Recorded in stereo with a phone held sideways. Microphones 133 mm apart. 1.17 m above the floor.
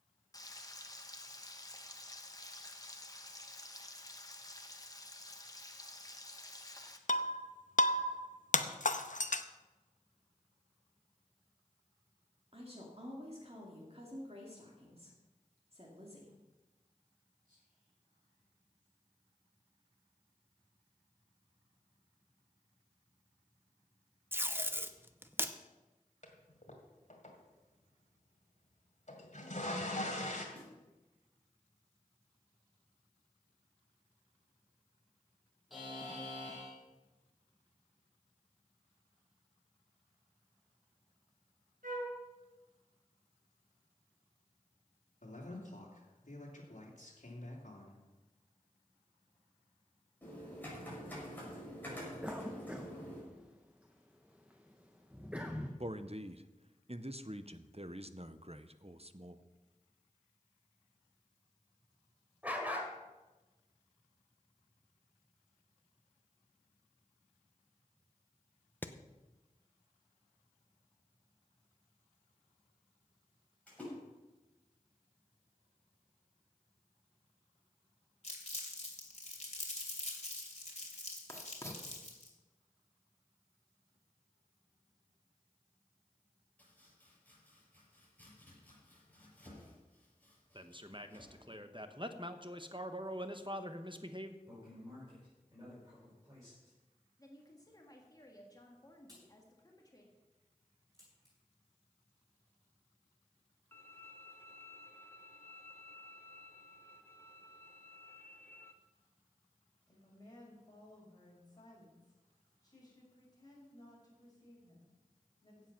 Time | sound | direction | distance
0.3 | frying | 25° left (ahead or behind) | 1.1 m
7.1 | breaking glass | 60° left (ahead or behind) | 0.7 m
12.5 | a woman speaking | 45° right (ahead or behind) | 2.5 m
17.4 | whispering | 70° right (ahead or behind) | 2.5 m
24.3 | tape being pulled | 15° right (ahead or behind) | 0.7 m
26.2 | a toilet flushing | 55° left (ahead or behind) | 2 m
30.6 | a snare drum | 80° right | 4.5 m
35.7 | a buzzer | centre (ahead or behind) | 6 m
41.8 | a flute | 85° right | 3.5 m
45.2 | a man speaking | 60° left (ahead or behind) | 3 m
50.2 | typing on a keyboard | 15° left (ahead or behind) | 5.5 m
52.2 | a cough | 10° right (ahead or behind) | 0.8 m
55.8 | a man speaking | 45° right (ahead or behind) | 0.6 m
62.4 | a dog barking | 10° right (ahead or behind) | 1.9 m
68.8 | hammering | 15° left (ahead or behind) | 0.8 m
73.7 | a splash | 10° left (ahead or behind) | 6.5 m
78.2 | crumpling | 50° left (ahead or behind) | 3 m
81.3 | writing | 20° left (ahead or behind) | 1.7 m
86.6 | chopping | 10° left (ahead or behind) | 7.5 m
90.5 | a man speaking | 35° right (ahead or behind) | 1.0 m
94.5 | a man speaking | 25° right (ahead or behind) | 5 m
97.2 | a woman speaking | 25° left (ahead or behind) | 1.8 m
99.1 | a crack | 25° right (ahead or behind) | 8.5 m
103.7 | a violin | 15° left (ahead or behind) | 1.0 m
109.9 | a woman speaking | 30° left (ahead or behind) | 6 m